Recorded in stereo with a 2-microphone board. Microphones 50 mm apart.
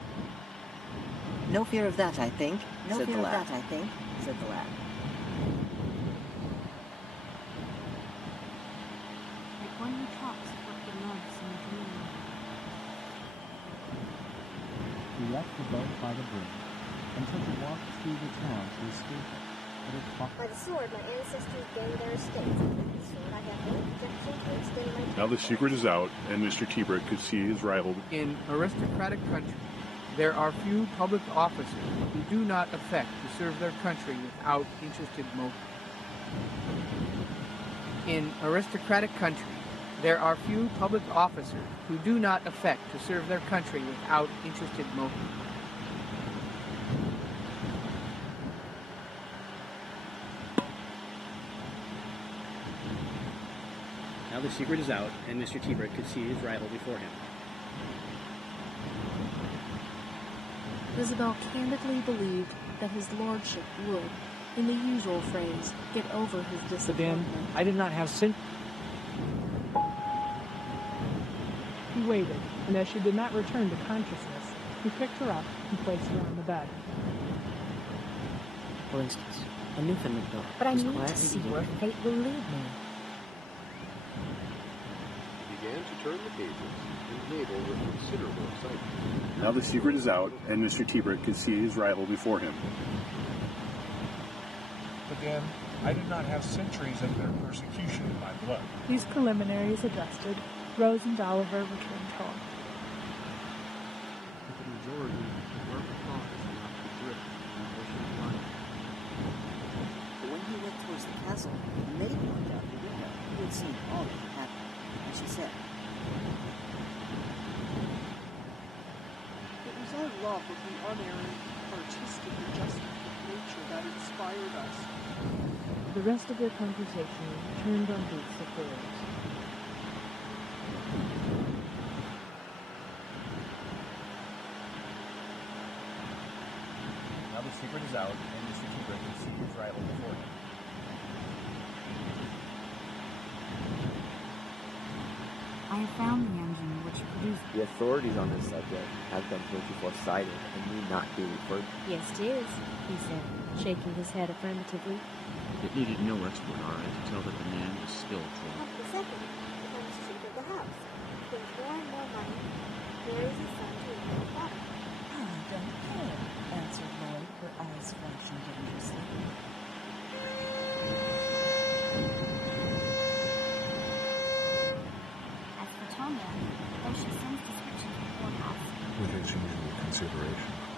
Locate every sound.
1.5 s a man speaking: 10° right (ahead or behind)
2.8 s a man speaking: 60° right (ahead or behind)
9.6 s a woman speaking: 20° left (ahead or behind)
15.2 s a man speaking: 55° left (ahead or behind)
20.4 s a woman speaking: 65° left (ahead or behind)
25.2 s a man speaking: 25° right (ahead or behind)
28.1 s a man speaking: 5° left (ahead or behind)
38.1 s a man speaking: 10° left (ahead or behind)
50.6 s dishes clattering: 40° right (ahead or behind)
54.3 s a man speaking: 10° right (ahead or behind)
61.0 s a woman speaking: 40° left (ahead or behind)
66.9 s a man speaking: 20° right (ahead or behind)
69.8 s a piano: 45° left (ahead or behind)
72.0 s a woman speaking: 10° right (ahead or behind)
78.9 s a man speaking: 20° right (ahead or behind)
80.6 s a woman speaking: 20° left (ahead or behind)
85.4 s a man speaking: 25° left (ahead or behind)
89.4 s a man speaking: 80° right
95.1 s a man speaking: centre (ahead or behind)
98.9 s a woman speaking: 40° right (ahead or behind)
104.5 s a man speaking: 5° right (ahead or behind)
110.2 s a man speaking: 85° right
119.7 s a woman speaking: 10° right (ahead or behind)
125.9 s a woman speaking: 35° right (ahead or behind)
137.3 s a man speaking: 65° left (ahead or behind)
145.7 s a woman speaking: 35° right (ahead or behind)
147.5 s a man speaking: 50° left (ahead or behind)
151.9 s a woman speaking: 20° right (ahead or behind)
155.6 s a man speaking: 15° left (ahead or behind)
158.6 s a woman speaking: 75° left (ahead or behind)
165.1 s a woman speaking: 60° right (ahead or behind)
170.1 s a violin: 80° left
175.6 s a woman speaking: 25° right (ahead or behind)
179.0 s a man speaking: 50° left (ahead or behind)